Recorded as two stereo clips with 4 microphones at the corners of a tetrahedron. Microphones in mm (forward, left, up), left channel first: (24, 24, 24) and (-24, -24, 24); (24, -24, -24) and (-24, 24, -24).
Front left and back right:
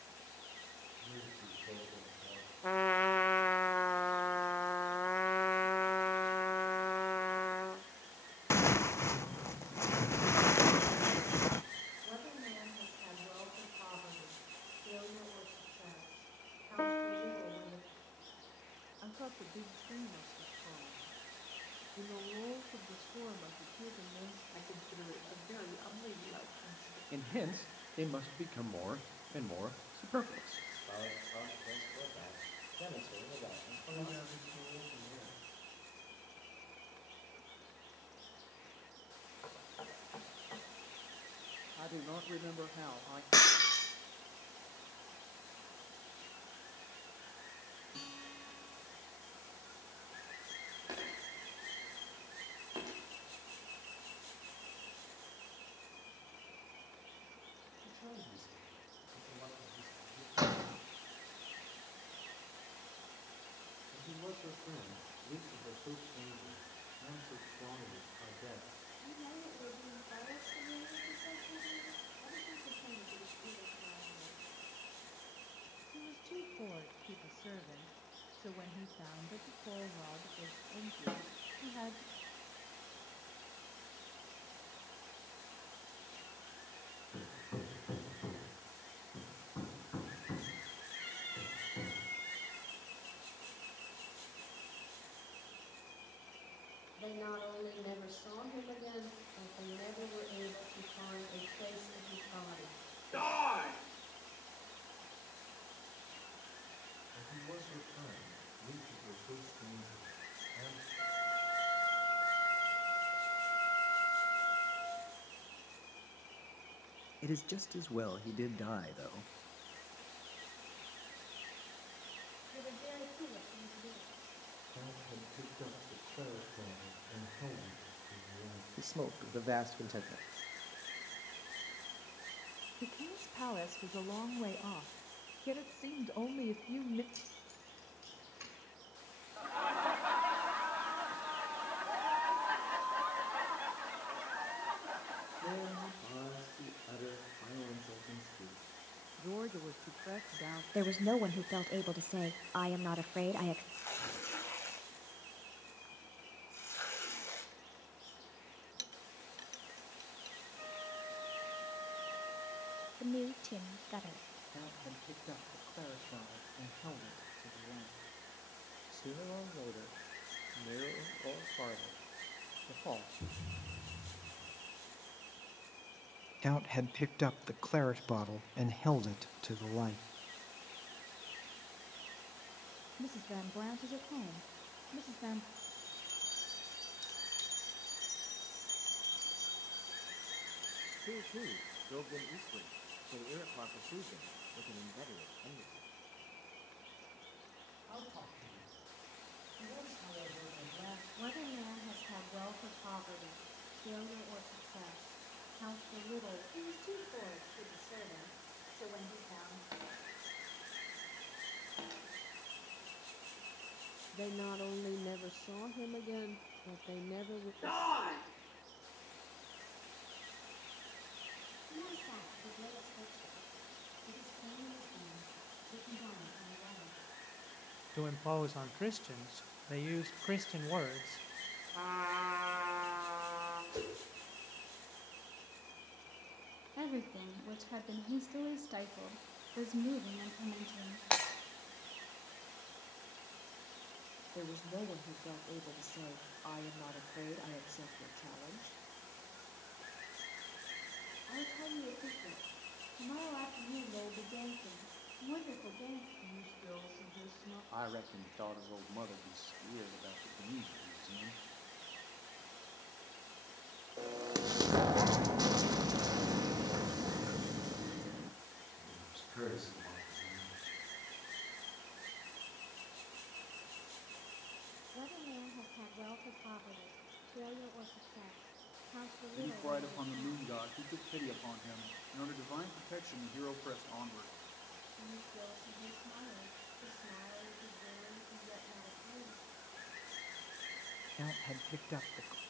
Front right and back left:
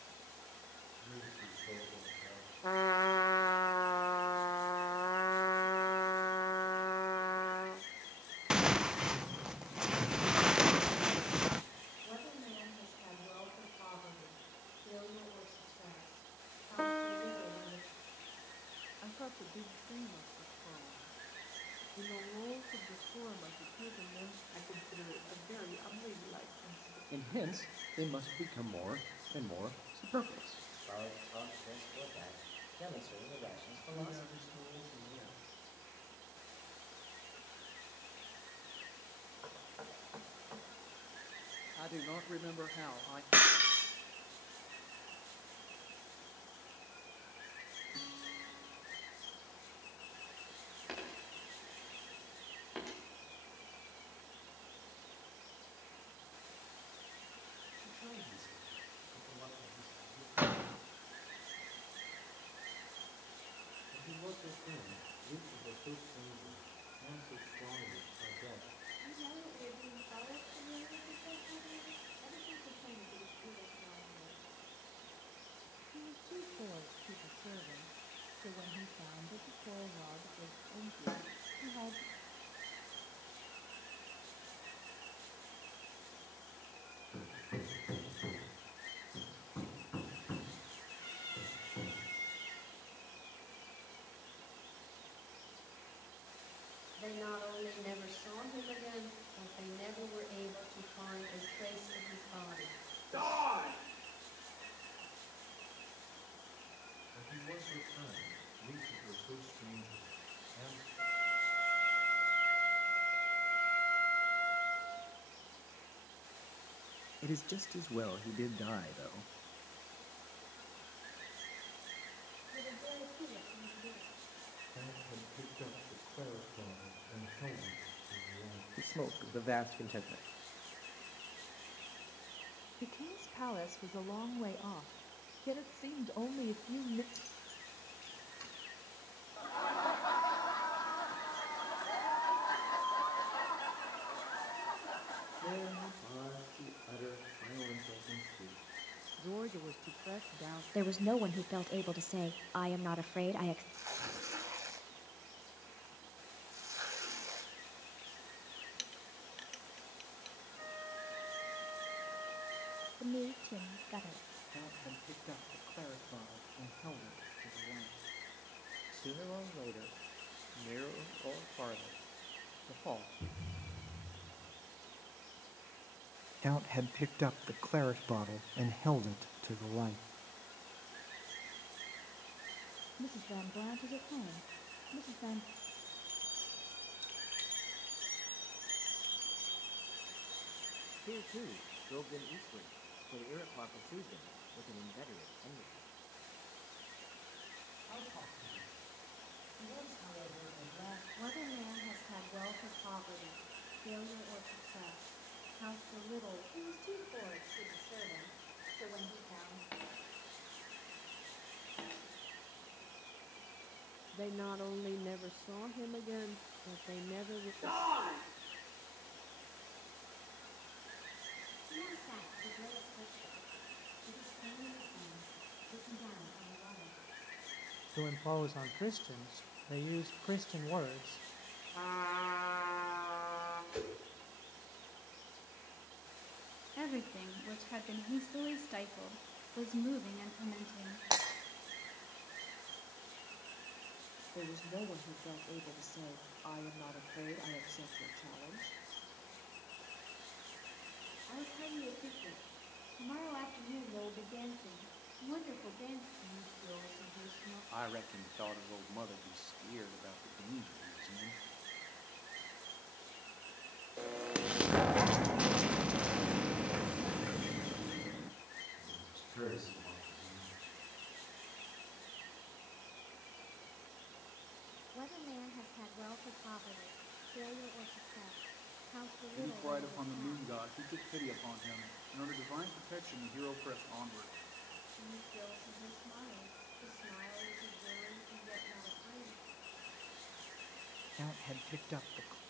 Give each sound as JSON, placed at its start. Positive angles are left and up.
{"t": 1.0, "sound": "a man speaking", "azimuth_deg": -110, "distance_m": 5.5}
{"t": 2.6, "sound": "a trumpet", "azimuth_deg": -15, "distance_m": 0.8}
{"t": 8.5, "sound": "tearing paper", "azimuth_deg": 60, "distance_m": 0.6}
{"t": 12.0, "sound": "a woman speaking", "azimuth_deg": -75, "distance_m": 4.5}
{"t": 16.8, "sound": "a piano", "azimuth_deg": 35, "distance_m": 0.9}
{"t": 19.0, "sound": "a woman speaking", "azimuth_deg": -105, "distance_m": 1.6}
{"t": 24.5, "sound": "a woman speaking", "azimuth_deg": 5, "distance_m": 3.5}
{"t": 27.1, "sound": "a man speaking", "azimuth_deg": 160, "distance_m": 1.5}
{"t": 30.6, "sound": "a man speaking", "azimuth_deg": 50, "distance_m": 4.5}
{"t": 33.8, "sound": "a man speaking", "azimuth_deg": 165, "distance_m": 5.0}
{"t": 39.4, "sound": "knocking", "azimuth_deg": 85, "distance_m": 4.0}
{"t": 41.8, "sound": "a man speaking", "azimuth_deg": -135, "distance_m": 1.6}
{"t": 43.3, "sound": "breaking glass", "azimuth_deg": 75, "distance_m": 2.5}
{"t": 47.9, "sound": "a guitar", "azimuth_deg": 130, "distance_m": 7.0}
{"t": 50.9, "sound": "a dropped coin", "azimuth_deg": -135, "distance_m": 6.5}
{"t": 57.8, "sound": "a man speaking", "azimuth_deg": -135, "distance_m": 8.0}
{"t": 60.4, "sound": "a door slam", "azimuth_deg": -165, "distance_m": 1.5}
{"t": 63.9, "sound": "a man speaking", "azimuth_deg": 155, "distance_m": 4.0}
{"t": 69.0, "sound": "a woman speaking", "azimuth_deg": 55, "distance_m": 3.5}
{"t": 75.9, "sound": "a woman speaking", "azimuth_deg": 135, "distance_m": 1.3}
{"t": 81.1, "sound": "a snare drum", "azimuth_deg": -70, "distance_m": 1.4}
{"t": 87.1, "sound": "hammering", "azimuth_deg": 15, "distance_m": 3.5}
{"t": 91.0, "sound": "a cat meowing", "azimuth_deg": -15, "distance_m": 4.0}
{"t": 97.0, "sound": "a woman speaking", "azimuth_deg": 40, "distance_m": 5.5}
{"t": 103.1, "sound": "a shout", "azimuth_deg": 115, "distance_m": 5.5}
{"t": 107.1, "sound": "a man speaking", "azimuth_deg": -140, "distance_m": 6.5}
{"t": 111.0, "sound": "a flute", "azimuth_deg": 20, "distance_m": 3.0}
{"t": 117.2, "sound": "a man speaking", "azimuth_deg": 0, "distance_m": 0.8}
{"t": 122.5, "sound": "a woman speaking", "azimuth_deg": 115, "distance_m": 6.5}
{"t": 124.7, "sound": "a man speaking", "azimuth_deg": -100, "distance_m": 3.5}
{"t": 128.8, "sound": "a man speaking", "azimuth_deg": -105, "distance_m": 1.1}
{"t": 132.8, "sound": "a woman speaking", "azimuth_deg": 0, "distance_m": 1.2}
{"t": 137.1, "sound": "keys jangling", "azimuth_deg": -85, "distance_m": 5.0}
{"t": 139.4, "sound": "laughter", "azimuth_deg": -70, "distance_m": 2.5}
{"t": 145.4, "sound": "a man speaking", "azimuth_deg": 10, "distance_m": 3.0}
{"t": 149.2, "sound": "a woman speaking", "azimuth_deg": 170, "distance_m": 0.6}
{"t": 150.7, "sound": "a woman speaking", "azimuth_deg": -165, "distance_m": 0.7}
{"t": 153.7, "sound": "tearing paper", "azimuth_deg": 95, "distance_m": 2.0}
{"t": 158.8, "sound": "a clink", "azimuth_deg": -135, "distance_m": 0.6}
{"t": 160.6, "sound": "a flute", "azimuth_deg": -170, "distance_m": 0.7}
{"t": 163.0, "sound": "a woman speaking", "azimuth_deg": 125, "distance_m": 0.5}
{"t": 164.5, "sound": "a man speaking", "azimuth_deg": 10, "distance_m": 1.9}
{"t": 168.9, "sound": "a man speaking", "azimuth_deg": 35, "distance_m": 1.3}
{"t": 173.2, "sound": "a thud", "azimuth_deg": -10, "distance_m": 1.8}
{"t": 176.4, "sound": "a man speaking", "azimuth_deg": 125, "distance_m": 0.6}
{"t": 183.0, "sound": "a woman speaking", "azimuth_deg": -45, "distance_m": 1.1}
{"t": 185.6, "sound": "a bell", "azimuth_deg": 80, "distance_m": 1.3}
{"t": 191.1, "sound": "a man speaking", "azimuth_deg": -95, "distance_m": 1.1}
{"t": 197.9, "sound": "a man speaking", "azimuth_deg": -100, "distance_m": 6.5}
{"t": 201.2, "sound": "a woman speaking", "azimuth_deg": 180, "distance_m": 2.0}
{"t": 206.5, "sound": "a woman speaking", "azimuth_deg": 5, "distance_m": 3.5}
{"t": 209.7, "sound": "a dropped coin", "azimuth_deg": -110, "distance_m": 4.0}
{"t": 214.1, "sound": "a woman speaking", "azimuth_deg": 70, "distance_m": 0.5}
{"t": 217.6, "sound": "a shout", "azimuth_deg": 110, "distance_m": 4.0}
{"t": 221.7, "sound": "a woman speaking", "azimuth_deg": 25, "distance_m": 8.5}
{"t": 227.9, "sound": "a man speaking", "azimuth_deg": -40, "distance_m": 0.8}
{"t": 231.7, "sound": "a trumpet", "azimuth_deg": -85, "distance_m": 2.0}
{"t": 233.7, "sound": "a whoosh", "azimuth_deg": -150, "distance_m": 5.0}
{"t": 236.8, "sound": "a woman speaking", "azimuth_deg": -120, "distance_m": 2.0}
{"t": 241.1, "sound": "breaking glass", "azimuth_deg": 120, "distance_m": 3.5}
{"t": 244.3, "sound": "a woman speaking", "azimuth_deg": -5, "distance_m": 1.5}
{"t": 251.3, "sound": "a woman speaking", "azimuth_deg": 25, "distance_m": 3.0}
{"t": 256.2, "sound": "a woman speaking", "azimuth_deg": 125, "distance_m": 6.5}
{"t": 257.7, "sound": "a man speaking", "azimuth_deg": -145, "distance_m": 1.6}
{"t": 264.0, "sound": "an explosion", "azimuth_deg": -150, "distance_m": 1.2}
{"t": 268.8, "sound": "a man speaking", "azimuth_deg": -50, "distance_m": 8.5}
{"t": 274.9, "sound": "a woman speaking", "azimuth_deg": -140, "distance_m": 1.4}
{"t": 279.4, "sound": "a man speaking", "azimuth_deg": 90, "distance_m": 1.9}
{"t": 285.0, "sound": "a woman speaking", "azimuth_deg": -145, "distance_m": 2.5}
{"t": 291.2, "sound": "a man speaking", "azimuth_deg": 65, "distance_m": 0.8}